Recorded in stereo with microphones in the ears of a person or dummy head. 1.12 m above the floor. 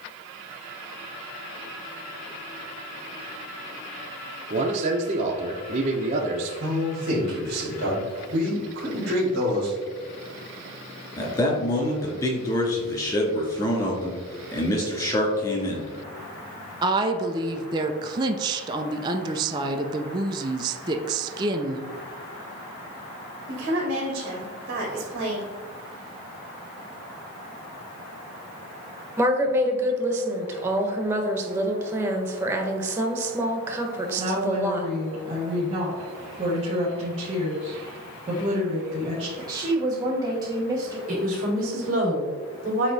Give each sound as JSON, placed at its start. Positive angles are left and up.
{"t": 4.5, "sound": "a man speaking", "side_deg": -35, "distance_m": 0.8}
{"t": 6.6, "sound": "a man speaking", "side_deg": -60, "distance_m": 2.5}
{"t": 11.2, "sound": "a man speaking", "side_deg": 25, "distance_m": 2.5}
{"t": 16.8, "sound": "a woman speaking", "side_deg": -20, "distance_m": 0.6}
{"t": 23.5, "sound": "a woman speaking", "side_deg": -60, "distance_m": 2.5}
{"t": 29.2, "sound": "a woman speaking", "side_deg": -15, "distance_m": 1.0}
{"t": 34.2, "sound": "a woman speaking", "side_deg": -30, "distance_m": 1.8}
{"t": 39.4, "sound": "a woman speaking", "side_deg": -20, "distance_m": 1.5}
{"t": 41.1, "sound": "a woman speaking", "side_deg": -45, "distance_m": 3.0}